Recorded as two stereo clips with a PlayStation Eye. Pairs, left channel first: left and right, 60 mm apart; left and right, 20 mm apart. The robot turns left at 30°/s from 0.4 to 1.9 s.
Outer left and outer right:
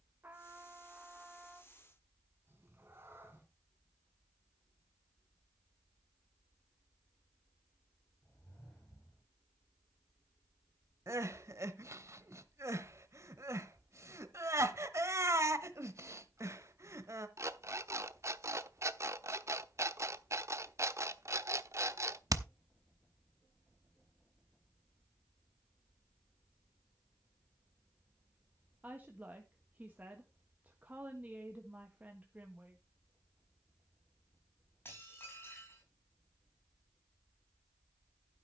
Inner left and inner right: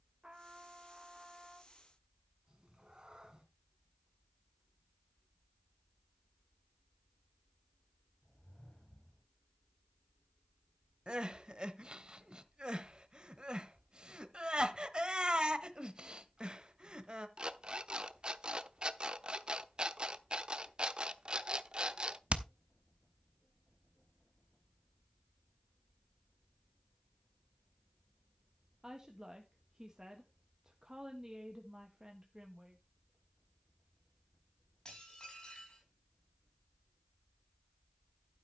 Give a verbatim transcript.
"I should like," he said, "to call in the aid of my friend Grimwig."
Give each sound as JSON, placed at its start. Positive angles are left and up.
{"t": 0.2, "sound": "a trumpet", "azimuth_deg": -140, "distance_m": 1.1}
{"t": 2.5, "sound": "a cat meowing", "side_deg": -35, "distance_m": 2.5}
{"t": 8.2, "sound": "a whoosh", "side_deg": 20, "distance_m": 9.0}
{"t": 11.1, "sound": "crying", "side_deg": -50, "distance_m": 1.1}
{"t": 17.4, "sound": "an alarm clock", "side_deg": -50, "distance_m": 0.8}
{"t": 22.3, "sound": "hammering", "side_deg": -65, "distance_m": 0.9}
{"t": 28.8, "sound": "a woman speaking", "side_deg": -25, "distance_m": 1.4}
{"t": 34.9, "sound": "dishes clattering", "side_deg": 40, "distance_m": 5.0}